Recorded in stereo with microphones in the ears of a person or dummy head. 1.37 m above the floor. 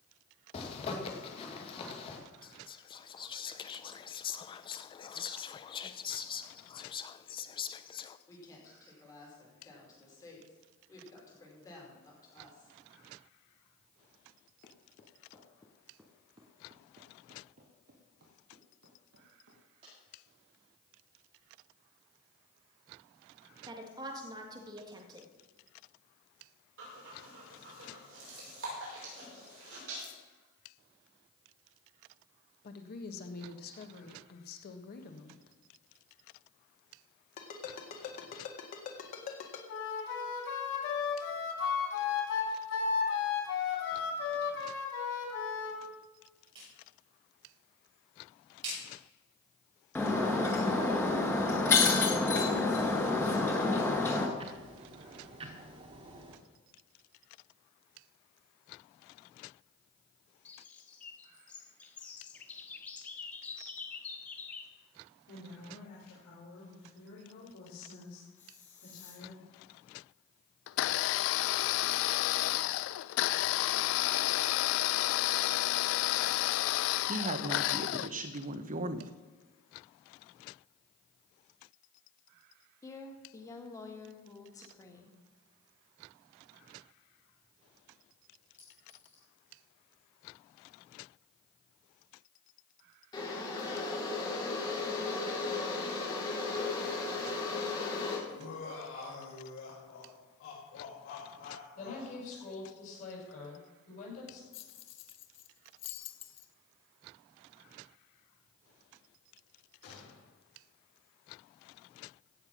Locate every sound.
0.5 s a zipper: 30° left (ahead or behind), 2 m
2.4 s whispering: 25° left (ahead or behind), 0.7 m
8.3 s a woman speaking: 20° left (ahead or behind), 5 m
14.6 s footsteps: 45° left (ahead or behind), 1.9 m; by 19.6 s 70° right (ahead or behind), 4.5 m
19.8 s a dropped coin: 35° right (ahead or behind), 8 m
23.7 s a woman speaking: 25° right (ahead or behind), 2.0 m
26.8 s breathing: 70° right (ahead or behind), 6 m
32.6 s a woman speaking: 50° left (ahead or behind), 1.5 m
37.4 s a ringtone: 45° left (ahead or behind), 1.8 m
39.7 s a flute: 70° left (ahead or behind), 3 m
46.5 s a clap: 35° right (ahead or behind), 6.5 m
50.0 s breaking glass: 10° left (ahead or behind), 1.8 m
54.4 s ticking: 30° right (ahead or behind), 1.2 m
60.5 s a bird: 10° left (ahead or behind), 1.0 m
65.3 s a woman speaking: 85° left, 4 m
68.4 s a hiss: 10° left (ahead or behind), 3 m
70.7 s a blender: 70° left (ahead or behind), 0.5 m
77.1 s a woman speaking: 40° right (ahead or behind), 0.9 m
82.8 s a woman speaking: 20° left (ahead or behind), 1.9 m
88.6 s a clink: 10° left (ahead or behind), 3.5 m
93.1 s boiling: 25° left (ahead or behind), 4.5 m
98.3 s laughter: 65° left (ahead or behind), 6.5 m
101.8 s a woman speaking: 45° left (ahead or behind), 6 m
104.5 s keys jangling: 35° left (ahead or behind), 1.1 m
109.8 s a gunshot: 85° left, 8 m